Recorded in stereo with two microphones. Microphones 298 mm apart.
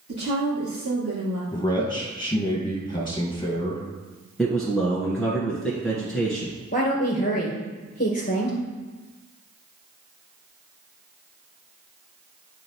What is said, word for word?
The child is still good in love. Wretch, she may be passing fair. It was low and covered with thick vegetation. Why don't we hurry? He exclaimed.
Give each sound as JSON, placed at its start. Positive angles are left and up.
{"t": 0.1, "sound": "a woman speaking", "side_deg": -55, "distance_m": 3.0}
{"t": 1.5, "sound": "a man speaking", "side_deg": 15, "distance_m": 2.5}
{"t": 4.4, "sound": "a man speaking", "side_deg": 0, "distance_m": 1.5}
{"t": 6.7, "sound": "a woman speaking", "side_deg": 35, "distance_m": 1.6}